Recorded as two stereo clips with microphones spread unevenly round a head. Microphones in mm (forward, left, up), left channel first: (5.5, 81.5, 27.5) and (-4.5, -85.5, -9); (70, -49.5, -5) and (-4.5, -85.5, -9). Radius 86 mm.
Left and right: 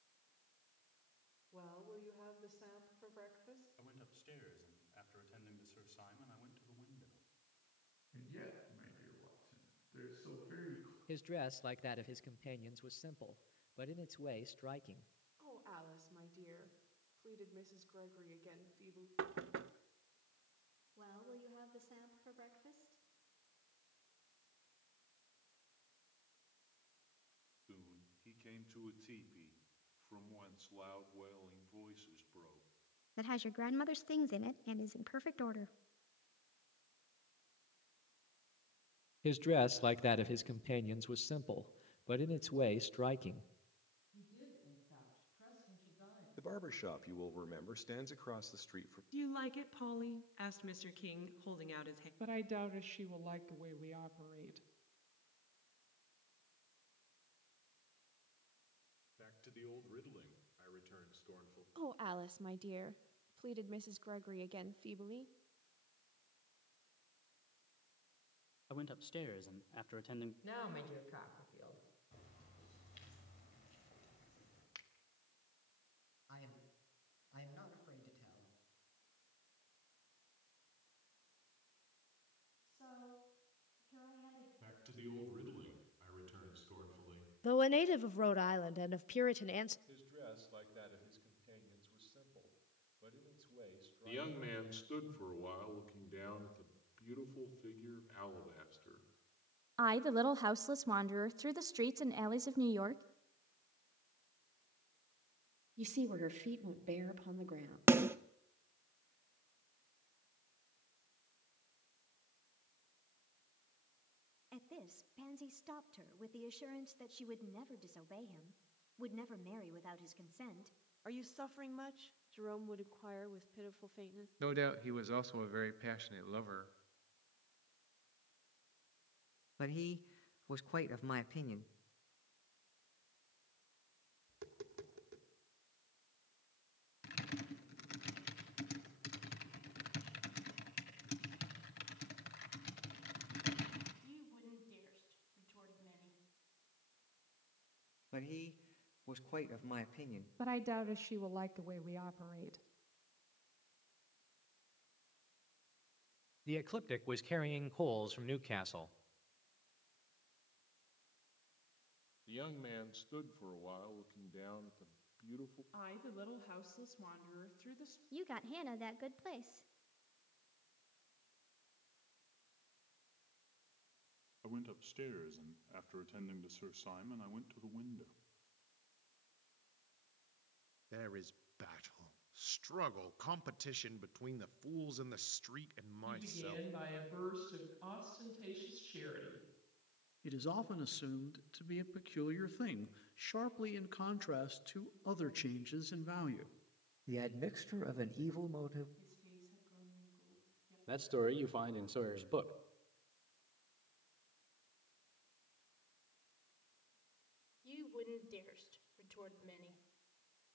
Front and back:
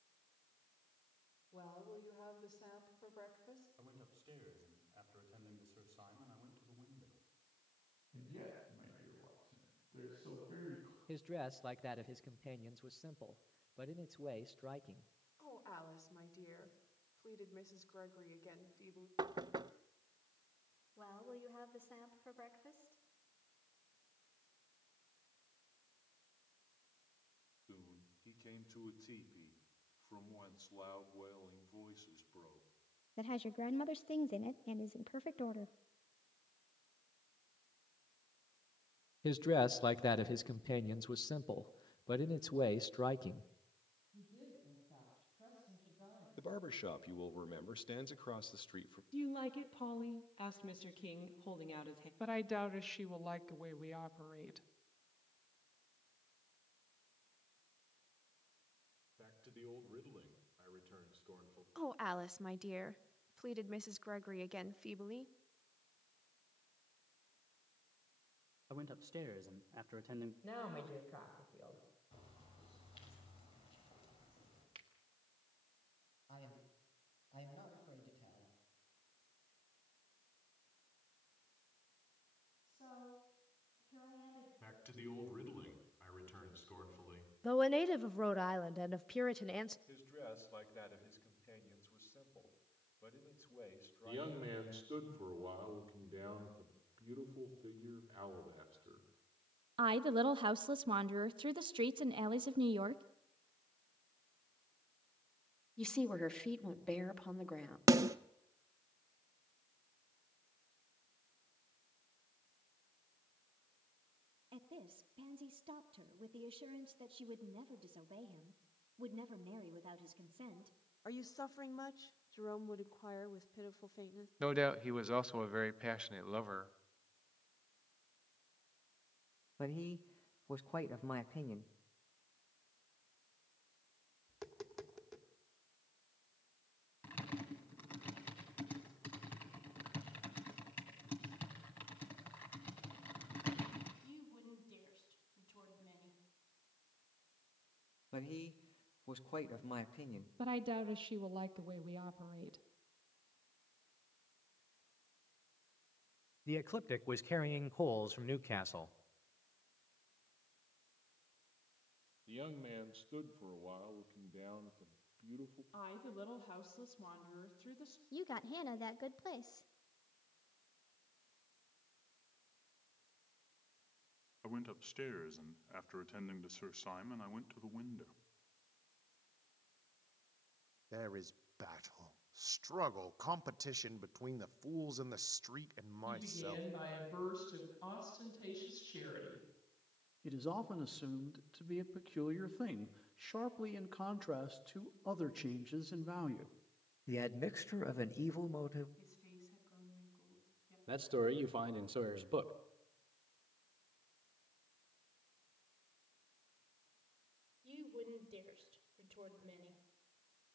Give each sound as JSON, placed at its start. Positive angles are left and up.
{"t": 1.5, "sound": "a woman speaking", "azimuth_deg": -5, "distance_m": 3.0}
{"t": 3.8, "sound": "a man speaking", "azimuth_deg": 135, "distance_m": 4.5}
{"t": 8.1, "sound": "a man speaking", "azimuth_deg": 70, "distance_m": 7.0}
{"t": 11.1, "sound": "a man speaking", "azimuth_deg": 120, "distance_m": 0.6}
{"t": 15.4, "sound": "a woman speaking", "azimuth_deg": -20, "distance_m": 3.5}
{"t": 19.2, "sound": "knocking", "azimuth_deg": -115, "distance_m": 0.6}
{"t": 21.0, "sound": "a woman speaking", "azimuth_deg": -35, "distance_m": 3.0}
{"t": 27.7, "sound": "a man speaking", "azimuth_deg": -10, "distance_m": 2.5}
{"t": 33.2, "sound": "a woman speaking", "azimuth_deg": 70, "distance_m": 0.5}
{"t": 39.2, "sound": "a man speaking", "azimuth_deg": 35, "distance_m": 0.7}
{"t": 44.1, "sound": "a woman speaking", "azimuth_deg": 95, "distance_m": 7.0}
{"t": 46.4, "sound": "a man speaking", "azimuth_deg": 10, "distance_m": 1.2}
{"t": 49.1, "sound": "a woman speaking", "azimuth_deg": 75, "distance_m": 1.5}
{"t": 52.2, "sound": "a woman speaking", "azimuth_deg": -65, "distance_m": 1.5}
{"t": 59.2, "sound": "a man speaking", "azimuth_deg": 125, "distance_m": 2.5}
{"t": 61.8, "sound": "a woman speaking", "azimuth_deg": -75, "distance_m": 0.6}
{"t": 68.7, "sound": "a man speaking", "azimuth_deg": 155, "distance_m": 0.8}
{"t": 70.4, "sound": "a woman speaking", "azimuth_deg": 105, "distance_m": 4.0}
{"t": 72.1, "sound": "a bird", "azimuth_deg": 35, "distance_m": 6.0}
{"t": 74.8, "sound": "a finger snap", "azimuth_deg": 160, "distance_m": 1.1}
{"t": 76.3, "sound": "a man speaking", "azimuth_deg": 75, "distance_m": 6.5}
{"t": 82.7, "sound": "a woman speaking", "azimuth_deg": 25, "distance_m": 6.5}
{"t": 84.6, "sound": "a man speaking", "azimuth_deg": -40, "distance_m": 7.0}
{"t": 87.4, "sound": "a woman speaking", "azimuth_deg": 115, "distance_m": 0.5}
{"t": 89.9, "sound": "a man speaking", "azimuth_deg": -30, "distance_m": 4.0}
{"t": 94.0, "sound": "a man speaking", "azimuth_deg": 135, "distance_m": 4.0}
{"t": 99.8, "sound": "a woman speaking", "azimuth_deg": -155, "distance_m": 0.8}
{"t": 105.8, "sound": "a woman speaking", "azimuth_deg": -55, "distance_m": 2.0}
{"t": 107.9, "sound": "a snare drum", "azimuth_deg": -145, "distance_m": 0.5}
{"t": 114.5, "sound": "a woman speaking", "azimuth_deg": -175, "distance_m": 1.2}
{"t": 121.0, "sound": "a woman speaking", "azimuth_deg": -15, "distance_m": 1.1}
{"t": 124.4, "sound": "a man speaking", "azimuth_deg": -75, "distance_m": 0.8}
{"t": 129.6, "sound": "a man speaking", "azimuth_deg": 100, "distance_m": 0.6}
{"t": 134.3, "sound": "tapping", "azimuth_deg": -60, "distance_m": 2.0}
{"t": 137.0, "sound": "typing on a keyboard", "azimuth_deg": 100, "distance_m": 1.7}
{"t": 144.0, "sound": "a woman speaking", "azimuth_deg": 5, "distance_m": 8.5}
{"t": 148.1, "sound": "a man speaking", "azimuth_deg": 35, "distance_m": 1.3}
{"t": 150.4, "sound": "a woman speaking", "azimuth_deg": -160, "distance_m": 0.9}
{"t": 156.5, "sound": "a man speaking", "azimuth_deg": -15, "distance_m": 0.7}
{"t": 162.3, "sound": "a man speaking", "azimuth_deg": 155, "distance_m": 1.1}
{"t": 165.7, "sound": "a woman speaking", "azimuth_deg": 45, "distance_m": 2.5}
{"t": 168.1, "sound": "a woman speaking", "azimuth_deg": -15, "distance_m": 0.7}
{"t": 174.4, "sound": "a man speaking", "azimuth_deg": -55, "distance_m": 1.2}
{"t": 180.9, "sound": "a man speaking", "azimuth_deg": -105, "distance_m": 0.6}
{"t": 186.1, "sound": "a woman speaking", "azimuth_deg": -10, "distance_m": 8.0}
{"t": 190.2, "sound": "a man speaking", "azimuth_deg": 115, "distance_m": 1.1}
{"t": 197.1, "sound": "a man speaking", "azimuth_deg": -30, "distance_m": 1.3}
{"t": 199.0, "sound": "a woman speaking", "azimuth_deg": -25, "distance_m": 9.5}
{"t": 200.9, "sound": "a man speaking", "azimuth_deg": -150, "distance_m": 1.1}
{"t": 207.6, "sound": "a woman speaking", "azimuth_deg": 155, "distance_m": 3.0}